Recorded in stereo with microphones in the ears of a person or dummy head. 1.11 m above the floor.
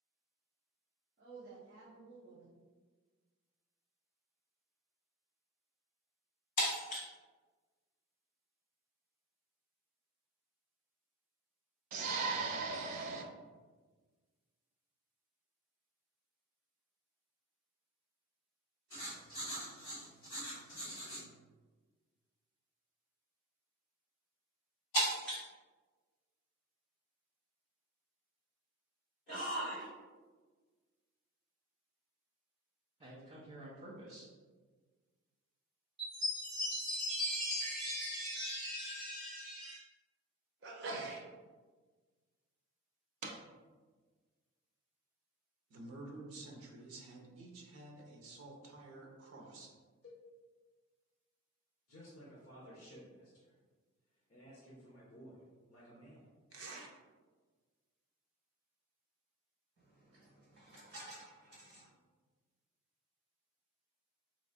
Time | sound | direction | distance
1.2 | a woman speaking | 45° right (ahead or behind) | 1.5 m
6.6 | breaking glass | 55° left (ahead or behind) | 1.0 m
11.9 | a shout | 50° right (ahead or behind) | 0.6 m
18.9 | writing | 30° left (ahead or behind) | 2.0 m
24.9 | breaking glass | 55° right (ahead or behind) | 0.9 m
29.3 | a shout | 45° right (ahead or behind) | 1.9 m
33.0 | a man speaking | 30° right (ahead or behind) | 1.0 m
36.0 | a chime | 25° right (ahead or behind) | 1.3 m
40.6 | a sneeze | 60° right (ahead or behind) | 0.7 m
43.2 | a pop | 40° right (ahead or behind) | 0.6 m
45.7 | a man speaking | 85° right | 0.8 m
50.0 | a cowbell | 30° left (ahead or behind) | 0.7 m
51.9 | a man speaking | 40° left (ahead or behind) | 0.7 m
56.5 | a zipper | 70° right (ahead or behind) | 0.6 m
59.8 | a dropped coin | 55° right (ahead or behind) | 1.5 m